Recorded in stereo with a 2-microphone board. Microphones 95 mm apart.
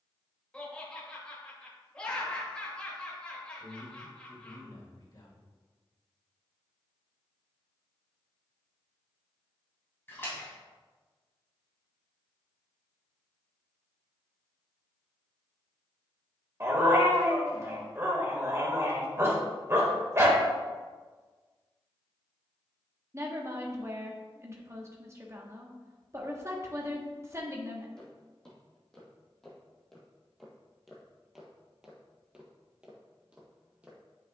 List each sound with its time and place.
0.5 s laughter: 10° left (ahead or behind), 2.5 m
3.6 s a man speaking: 45° left (ahead or behind), 2.5 m
10.1 s a splash: 25° left (ahead or behind), 3 m
16.6 s a dog barking: 30° right (ahead or behind), 1.3 m
23.1 s a woman speaking: 30° right (ahead or behind), 1.2 m
28.0 s footsteps: 5° left (ahead or behind), 2.5 m; by 34.0 s 15° right (ahead or behind), 1.8 m